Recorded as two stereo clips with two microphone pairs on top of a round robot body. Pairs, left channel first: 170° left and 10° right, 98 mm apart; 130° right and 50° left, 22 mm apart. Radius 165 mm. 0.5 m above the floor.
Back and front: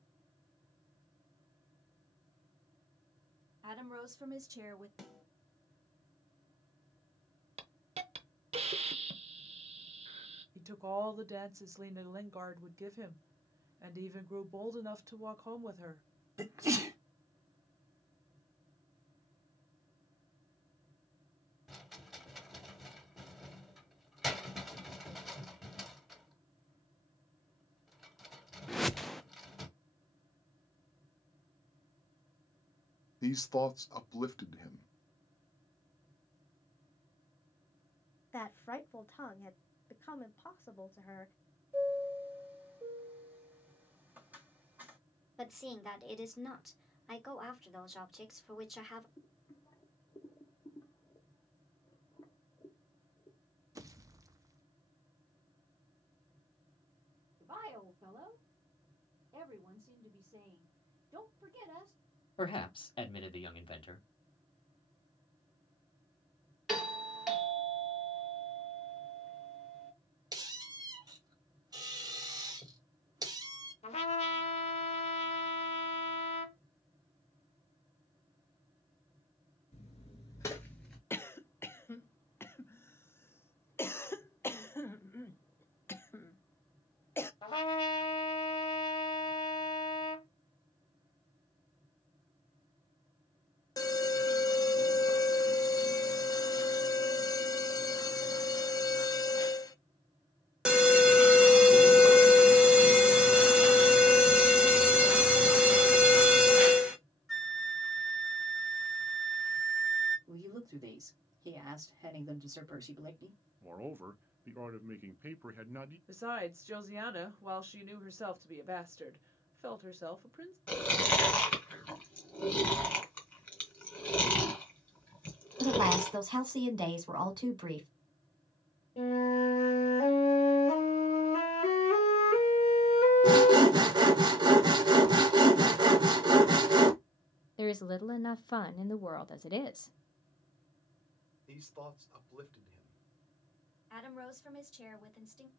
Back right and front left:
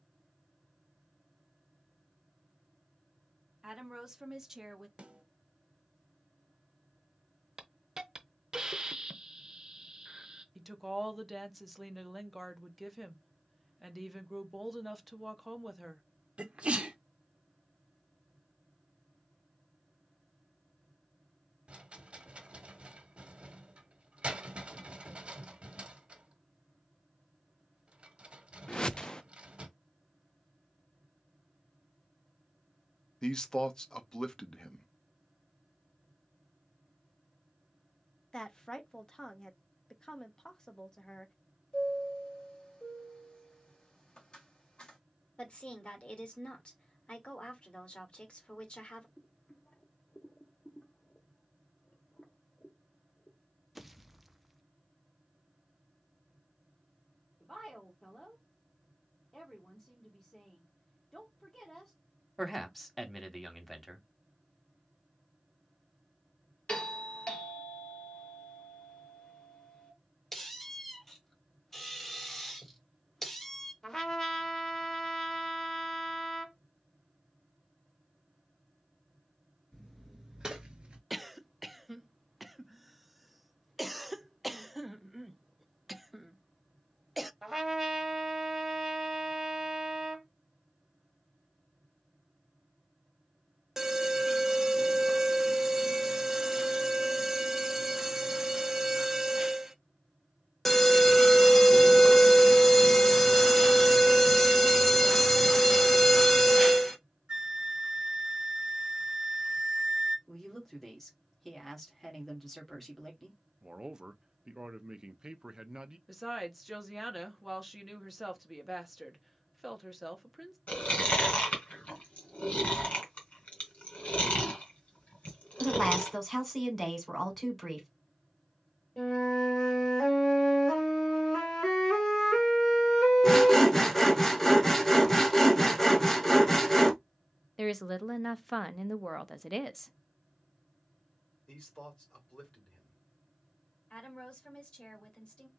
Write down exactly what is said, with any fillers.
Adam rose from his chair with... He took all the dances Lena Lingard would give him, and even grew bold enough to walk home with her. These thoughts uplifted him. That frightful tongue had become impossible to her. But seeing that it is not, I go after those objects for which I have... Goodbye, old fellow. Everyone seemed to be saying, don't forget us. Perhaps, admitted the young inventor. Will you look through these? He asked, handing them to Sir Percy Blakeney. Moreover, the art of making paper had not... Besides, Josiana, while she knew herself to be a bastard, felt herself a prince. But at last, those halcyon days were all too brief. There is little enough fun in the world as it is. These thoughts uplifted him. Adam rose from his chair with instinct.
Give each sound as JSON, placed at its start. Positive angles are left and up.
{"t": 3.6, "sound": "a woman speaking", "azimuth_deg": 0, "distance_m": 1.7}
{"t": 5.0, "sound": "a snare drum", "azimuth_deg": 75, "distance_m": 1.2}
{"t": 7.6, "sound": "a hiss", "azimuth_deg": -10, "distance_m": 0.7}
{"t": 10.6, "sound": "a woman speaking", "azimuth_deg": -30, "distance_m": 1.1}
{"t": 16.4, "sound": "a sneeze", "azimuth_deg": 40, "distance_m": 1.6}
{"t": 21.7, "sound": "a rattle", "azimuth_deg": 75, "distance_m": 1.2}
{"t": 28.7, "sound": "a whoosh", "azimuth_deg": -85, "distance_m": 0.7}
{"t": 33.2, "sound": "a man speaking", "azimuth_deg": -170, "distance_m": 1.1}
{"t": 38.3, "sound": "a woman speaking", "azimuth_deg": -130, "distance_m": 1.2}
{"t": 41.7, "sound": "a chime", "azimuth_deg": -80, "distance_m": 1.9}
{"t": 45.4, "sound": "a woman speaking", "azimuth_deg": -95, "distance_m": 1.9}
{"t": 49.2, "sound": "boiling", "azimuth_deg": -130, "distance_m": 1.3}
{"t": 53.8, "sound": "a pop", "azimuth_deg": -20, "distance_m": 0.8}
{"t": 57.4, "sound": "a woman speaking", "azimuth_deg": -60, "distance_m": 1.6}
{"t": 62.4, "sound": "a man speaking", "azimuth_deg": 140, "distance_m": 1.4}
{"t": 66.7, "sound": "a doorbell", "azimuth_deg": -90, "distance_m": 2.5}
{"t": 70.3, "sound": "a squeak", "azimuth_deg": -50, "distance_m": 1.5}
{"t": 73.8, "sound": "a trumpet", "azimuth_deg": 165, "distance_m": 0.9}
{"t": 79.7, "sound": "footsteps", "azimuth_deg": 175, "distance_m": 0.7}
{"t": 81.1, "sound": "a cough", "azimuth_deg": 110, "distance_m": 0.7}
{"t": 87.4, "sound": "a trumpet", "azimuth_deg": 130, "distance_m": 1.1}
{"t": 93.8, "sound": "an alarm", "azimuth_deg": 115, "distance_m": 0.7}
{"t": 100.7, "sound": "an alarm", "azimuth_deg": -40, "distance_m": 1.5}
{"t": 107.3, "sound": "a flute", "azimuth_deg": 70, "distance_m": 1.1}
{"t": 110.3, "sound": "a woman speaking", "azimuth_deg": -35, "distance_m": 1.9}
{"t": 113.6, "sound": "a man speaking", "azimuth_deg": 35, "distance_m": 0.8}
{"t": 116.1, "sound": "a woman speaking", "azimuth_deg": -25, "distance_m": 1.4}
{"t": 120.7, "sound": "chewing", "azimuth_deg": -110, "distance_m": 1.8}
{"t": 125.6, "sound": "a woman speaking", "azimuth_deg": -40, "distance_m": 2.5}
{"t": 129.0, "sound": "a flute", "azimuth_deg": 170, "distance_m": 1.0}
{"t": 133.2, "sound": "sawing", "azimuth_deg": -55, "distance_m": 0.7}
{"t": 137.6, "sound": "a woman speaking", "azimuth_deg": 140, "distance_m": 0.8}
{"t": 141.5, "sound": "a man speaking", "azimuth_deg": -80, "distance_m": 2.0}
{"t": 143.9, "sound": "a woman speaking", "azimuth_deg": -90, "distance_m": 2.5}